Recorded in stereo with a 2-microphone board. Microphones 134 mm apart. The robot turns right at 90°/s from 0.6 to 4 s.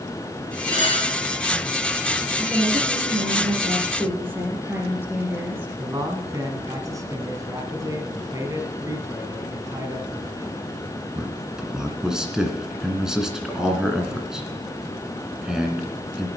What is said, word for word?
The medication normally lasts through the same simultaneous. The long-thin anti-stimulant rapidly inflated replay with the pilot. Locke was stiff and resisted all her efforts, and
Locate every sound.
0.7 s a clink: 95° right, 5 m; by 1.1 s 65° right, 5 m
2.4 s a woman speaking: 165° right, 3.5 m; by 5.7 s 20° right, 3.5 m
5.8 s a man speaking: 25° right (ahead or behind), 1.7 m
11.2 s a man speaking: 5° right (ahead or behind), 2.5 m